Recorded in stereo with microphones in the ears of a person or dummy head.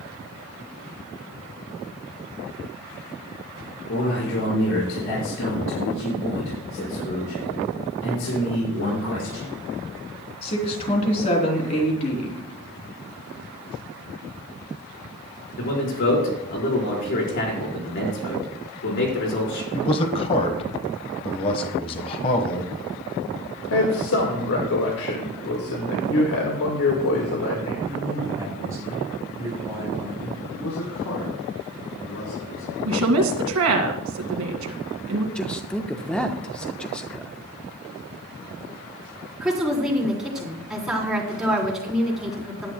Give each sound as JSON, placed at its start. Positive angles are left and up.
{"t": 3.9, "sound": "a man speaking", "side_deg": 65, "distance_m": 5.5}
{"t": 10.4, "sound": "a woman speaking", "side_deg": 30, "distance_m": 3.5}
{"t": 15.6, "sound": "a man speaking", "side_deg": 60, "distance_m": 4.5}
{"t": 19.7, "sound": "a man speaking", "side_deg": 30, "distance_m": 1.4}
{"t": 23.7, "sound": "a man speaking", "side_deg": 70, "distance_m": 2.0}
{"t": 27.9, "sound": "a woman speaking", "side_deg": -15, "distance_m": 7.0}
{"t": 30.5, "sound": "a man speaking", "side_deg": 70, "distance_m": 4.5}
{"t": 32.9, "sound": "a woman speaking", "side_deg": -85, "distance_m": 2.5}
{"t": 35.4, "sound": "a man speaking", "side_deg": 5, "distance_m": 1.0}
{"t": 39.4, "sound": "a woman speaking", "side_deg": 0, "distance_m": 4.0}